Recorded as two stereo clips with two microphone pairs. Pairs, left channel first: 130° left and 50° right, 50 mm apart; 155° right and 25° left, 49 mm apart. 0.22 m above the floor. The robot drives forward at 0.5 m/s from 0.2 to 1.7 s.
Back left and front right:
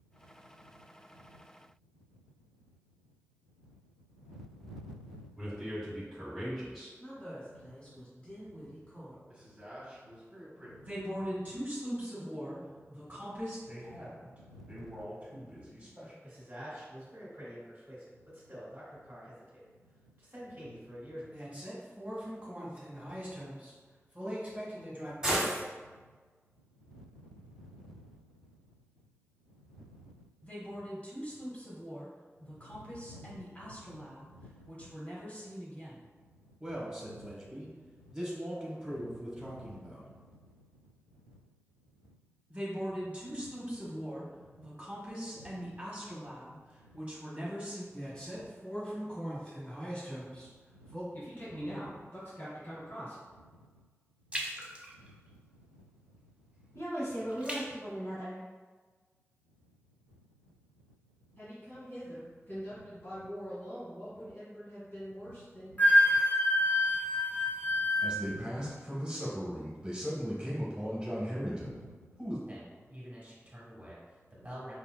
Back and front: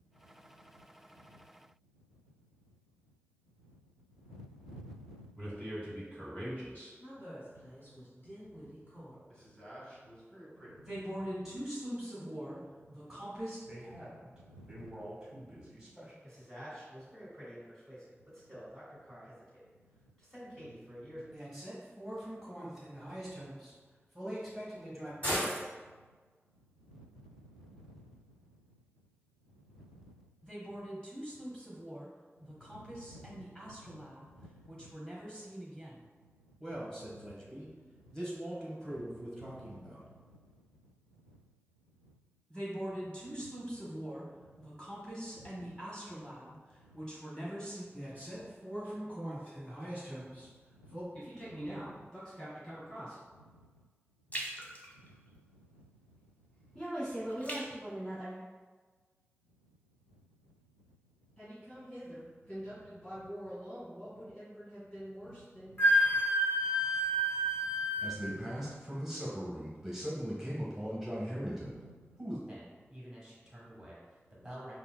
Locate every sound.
5.4 s a man speaking: 130° right, 1.5 m
7.0 s a woman speaking: 160° right, 1.5 m
9.3 s a man speaking: 90° right, 1.2 m
10.8 s a woman speaking: 50° right, 1.4 m
13.7 s a man speaking: 40° right, 1.7 m
16.2 s a man speaking: 65° right, 1.7 m
21.3 s a man speaking: 55° right, 1.4 m
25.2 s a gunshot: 105° right, 1.9 m
30.4 s a woman speaking: 155° left, 1.1 m
36.6 s a man speaking: 90° right, 1.0 m
42.5 s a woman speaking: 90° right, 1.1 m
47.9 s a man speaking: 160° right, 1.8 m
51.1 s a man speaking: 145° left, 1.8 m
54.3 s a splash: 105° right, 0.5 m
56.8 s a woman speaking: 150° left, 2.0 m
61.4 s a woman speaking: 150° left, 2.0 m
65.8 s a flute: straight behind, 0.7 m
68.0 s a man speaking: 35° right, 1.0 m
72.5 s a man speaking: 45° right, 1.3 m